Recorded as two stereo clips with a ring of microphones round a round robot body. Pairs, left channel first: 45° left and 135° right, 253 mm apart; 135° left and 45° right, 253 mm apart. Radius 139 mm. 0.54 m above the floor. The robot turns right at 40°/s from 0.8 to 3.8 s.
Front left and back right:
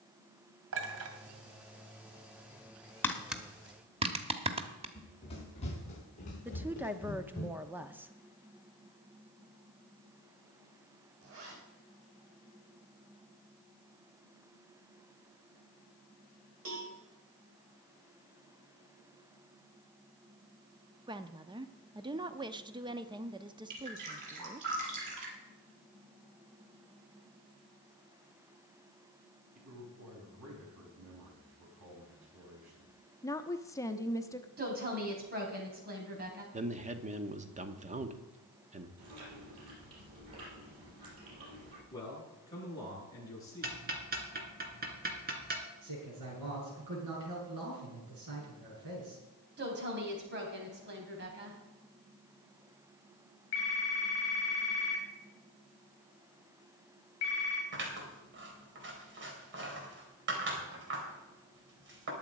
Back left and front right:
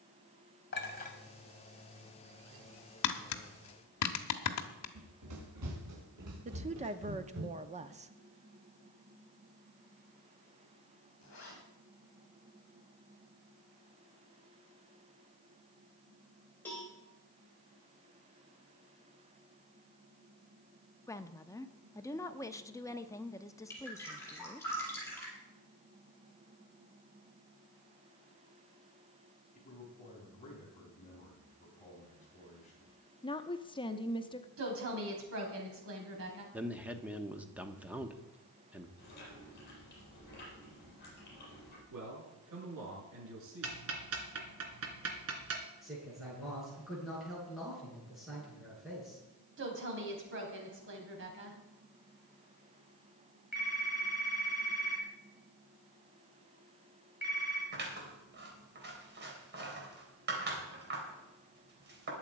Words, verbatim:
The two diverge more or less. Grandmother, I do not wish to do anything that is displeasing to you. Notwithstanding, Mister Don't tell me it's broken, exclaimed Rebecca. Then the headman was dumbfounded and... Well, come along and you'll see. Sick as I was, I could not help laughing at the sight of her face. Don't tell me it's broken, exclaimed Rebecca.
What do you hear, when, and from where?
0.7 s a clink: 175° right, 2 m; by 1.2 s 160° right, 2 m
3.0 s tapping: 125° left, 1.1 m; by 4.8 s 155° left, 1.1 m
5.0 s running footsteps: 25° right, 5 m; by 7.5 s 10° right, 7 m
6.5 s a woman speaking: 60° right, 0.9 m
11.2 s a zipper: straight behind, 6.5 m
16.6 s a cowbell: 140° right, 3.5 m
21.1 s a woman speaking: 170° right, 0.8 m
23.7 s dripping: 145° right, 5 m
29.6 s a man speaking: 160° right, 5.5 m
33.2 s a woman speaking: 100° left, 0.9 m
34.6 s a woman speaking: 80° right, 4 m
36.5 s a man speaking: 125° right, 1.1 m
39.0 s chewing: 170° right, 8 m
41.9 s a man speaking: 30° right, 8 m
43.6 s ticking: 80° right, 2.5 m
45.8 s a man speaking: 135° right, 6.5 m
49.6 s a woman speaking: 85° right, 4 m
53.5 s a phone ringing: 5° left, 4.5 m
57.7 s scissors: 90° right, 3.5 m